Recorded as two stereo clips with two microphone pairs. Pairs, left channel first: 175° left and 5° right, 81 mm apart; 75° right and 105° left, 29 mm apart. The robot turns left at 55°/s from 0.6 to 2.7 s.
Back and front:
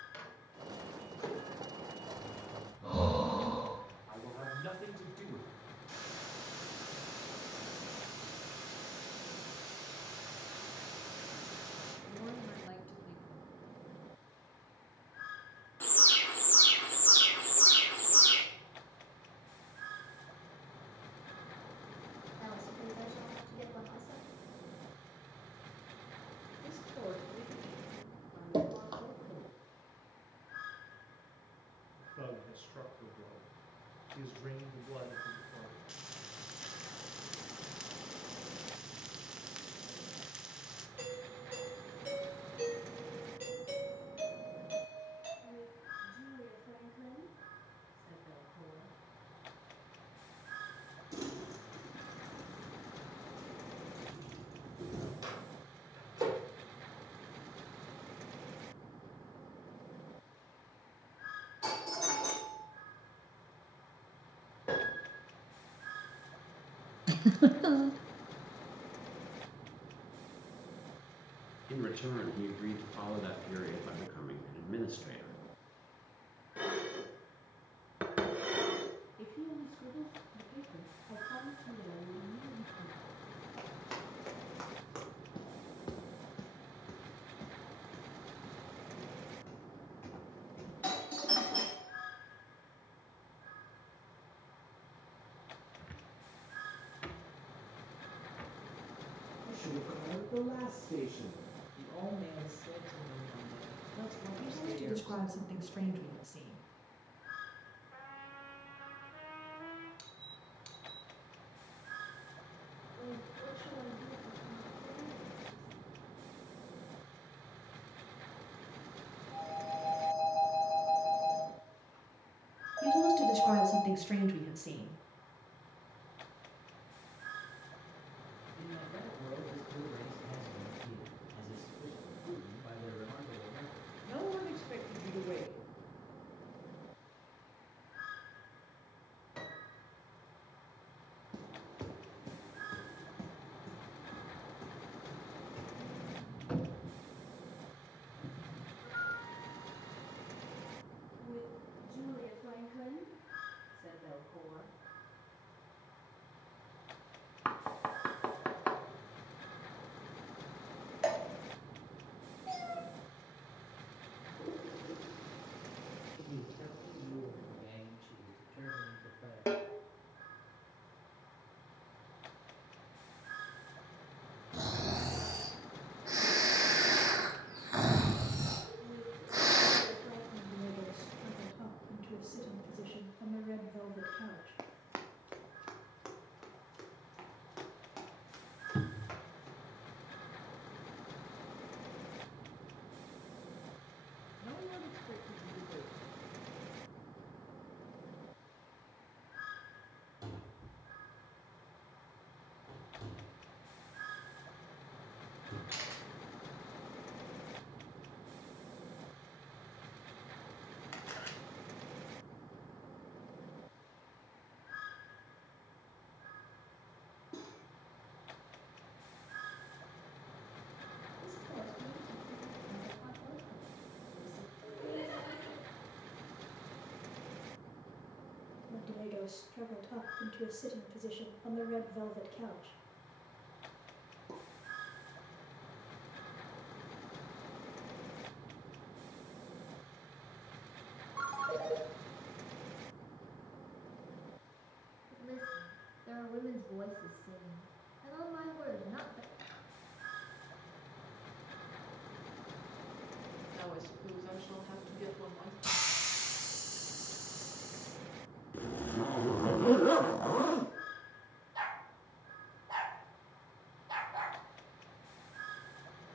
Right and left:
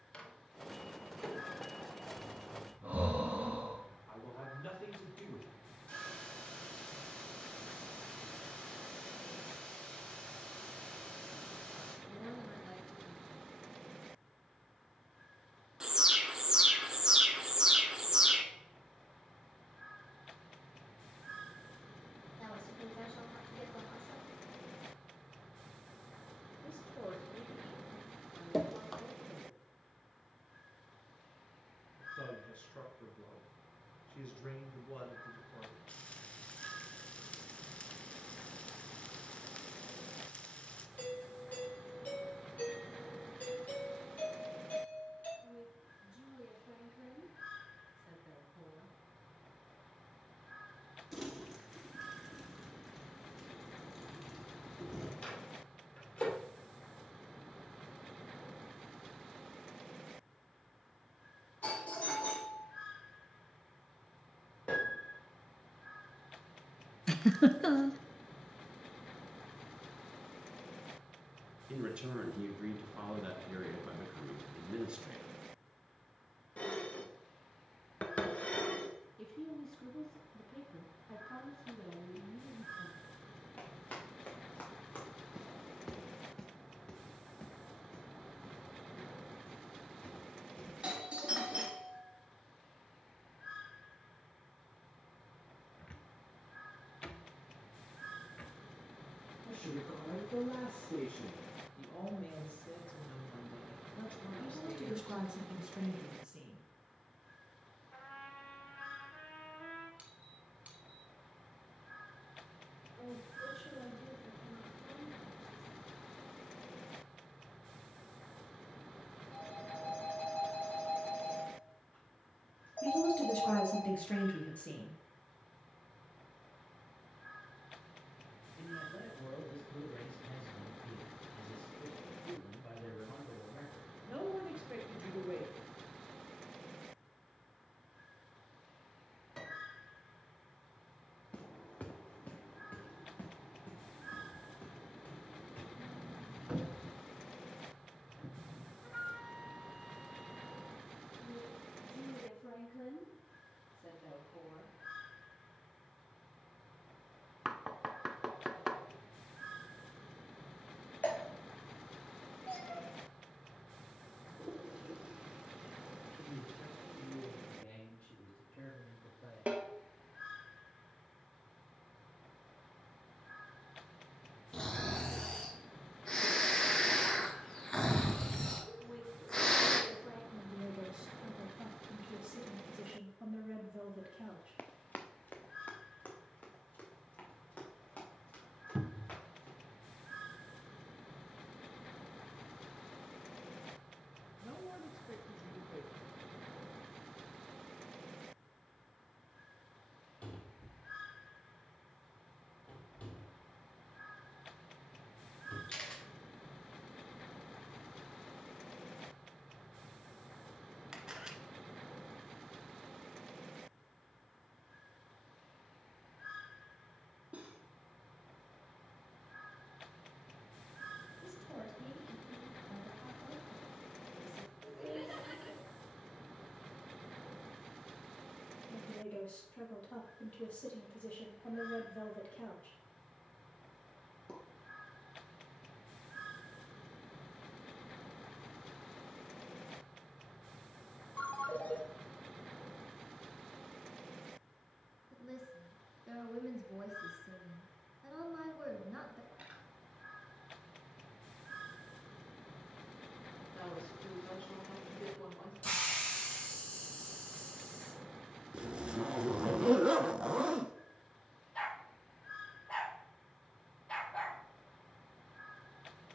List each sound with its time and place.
0.1 s a microwave: 135° right, 1.7 m; by 1.4 s 175° right, 1.7 m
2.2 s breathing: 110° left, 1.6 m; by 4.0 s 80° left, 1.6 m
4.1 s a man speaking: 110° right, 4.5 m
5.9 s a hiss: 110° right, 3.5 m
12.1 s a woman speaking: 150° right, 1.3 m
15.8 s an alarm: 140° left, 0.9 m
22.4 s a woman speaking: 130° right, 3.5 m
26.6 s a woman speaking: 90° right, 5 m
28.5 s dripping: straight ahead, 1.0 m
32.0 s a man speaking: 70° right, 1.8 m
35.9 s frying: 90° right, 0.6 m
41.0 s a doorbell: 75° right, 4.5 m
45.4 s a woman speaking: 45° left, 2.5 m
51.1 s crumpling: 10° left, 2.5 m
55.2 s a microwave: 40° right, 2.5 m
61.6 s a doorbell: 110° right, 5 m
64.7 s a piano: 120° right, 2.5 m
67.1 s a giggle: 10° right, 0.5 m
71.7 s a man speaking: 115° left, 1.5 m
76.6 s dishes clattering: 70° right, 1.0 m
79.2 s a woman speaking: 145° right, 1.2 m
83.6 s running footsteps: 105° right, 4 m; by 85.1 s 85° right, 3 m
85.3 s footsteps: 165° left, 0.8 m; by 90.7 s 120° right, 5 m
90.8 s a doorbell: 120° left, 2 m
95.8 s a cupboard door: 125° right, 0.6 m
99.5 s a man speaking: 115° right, 3 m
101.8 s a woman speaking: 80° right, 1.9 m
104.4 s a woman speaking: 85° left, 1.6 m
107.9 s a trumpet: 115° right, 4 m
110.0 s a squeak: 100° left, 1.5 m
113.0 s a woman speaking: 165° right, 2.0 m
119.3 s a phone ringing: 85° right, 5 m
122.8 s a woman speaking: 100° right, 2.5 m
128.6 s a man speaking: 115° right, 5 m
134.1 s a man speaking: 70° left, 1.9 m
139.4 s a piano: 130° right, 1.3 m
141.3 s footsteps: 35° right, 1.1 m; by 145.7 s 70° right, 4 m
145.8 s a sliding door: 115° left, 0.7 m
148.8 s a flute: 170° left, 0.5 m
151.2 s a woman speaking: 80° right, 4 m
157.4 s knocking: 160° left, 0.7 m
161.0 s dripping: 90° right, 1.4 m
162.5 s a cat meowing: 85° right, 3.5 m
164.3 s a toilet flushing: 150° left, 1.6 m
166.1 s a man speaking: 105° right, 4 m
169.5 s a snare drum: 125° left, 1.3 m
174.5 s snoring: 25° right, 1.5 m
178.8 s a woman speaking: 20° right, 2.5 m
180.3 s a woman speaking: 50° left, 1.9 m
184.6 s running footsteps: 45° right, 0.7 m; by 189.6 s 105° right, 5.5 m
188.8 s a cupboard door: 75° left, 0.5 m
194.4 s a man speaking: 155° left, 1.5 m
200.2 s a cupboard door: 45° right, 2.5 m
205.7 s a camera shutter: 45° right, 1.8 m
210.9 s a camera shutter: 145° left, 1.1 m
217.3 s cutlery clinking: 135° left, 2 m
221.2 s a woman speaking: 15° left, 3 m
224.6 s laughter: 170° left, 1.6 m
228.7 s a woman speaking: 105° right, 3.5 m
234.3 s a pop: 35° right, 2 m
241.2 s a ringtone: 80° right, 0.7 m
245.1 s a woman speaking: 40° left, 1.6 m
249.3 s cutlery clinking: 130° left, 1.9 m
253.5 s a woman speaking: 90° right, 3 m
255.6 s a hiss: 110° right, 2.5 m
258.5 s a zipper: 125° left, 0.6 m
261.6 s a dog barking: 30° right, 1.8 m